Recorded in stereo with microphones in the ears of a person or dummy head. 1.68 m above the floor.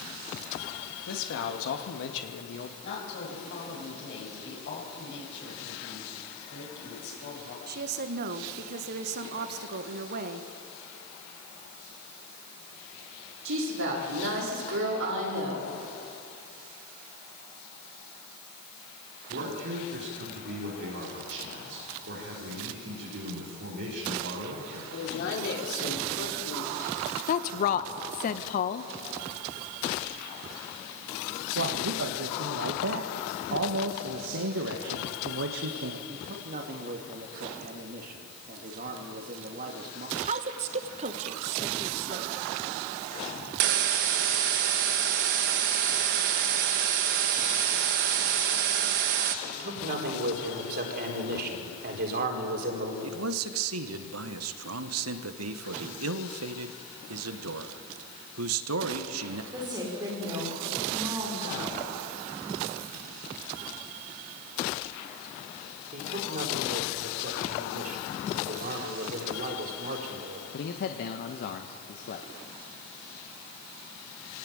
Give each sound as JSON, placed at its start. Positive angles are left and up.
{"t": 1.1, "sound": "a man speaking", "side_deg": 80, "distance_m": 2.5}
{"t": 2.8, "sound": "a woman speaking", "side_deg": 70, "distance_m": 7.5}
{"t": 7.7, "sound": "a woman speaking", "side_deg": -50, "distance_m": 1.5}
{"t": 13.4, "sound": "a woman speaking", "side_deg": -65, "distance_m": 5.0}
{"t": 19.3, "sound": "a man speaking", "side_deg": -55, "distance_m": 4.0}
{"t": 24.9, "sound": "a man speaking", "side_deg": 75, "distance_m": 5.0}
{"t": 27.3, "sound": "a woman speaking", "side_deg": 50, "distance_m": 1.3}
{"t": 31.6, "sound": "a man speaking", "side_deg": -60, "distance_m": 1.8}
{"t": 36.1, "sound": "a man speaking", "side_deg": -50, "distance_m": 2.0}
{"t": 40.2, "sound": "a woman speaking", "side_deg": -40, "distance_m": 1.1}
{"t": 43.6, "sound": "a hiss", "side_deg": -45, "distance_m": 1.0}
{"t": 49.5, "sound": "a man speaking", "side_deg": -55, "distance_m": 4.0}
{"t": 53.0, "sound": "a man speaking", "side_deg": -85, "distance_m": 1.6}
{"t": 59.5, "sound": "a woman speaking", "side_deg": -20, "distance_m": 5.5}
{"t": 65.9, "sound": "a man speaking", "side_deg": -45, "distance_m": 4.0}
{"t": 70.5, "sound": "a man speaking", "side_deg": 65, "distance_m": 1.5}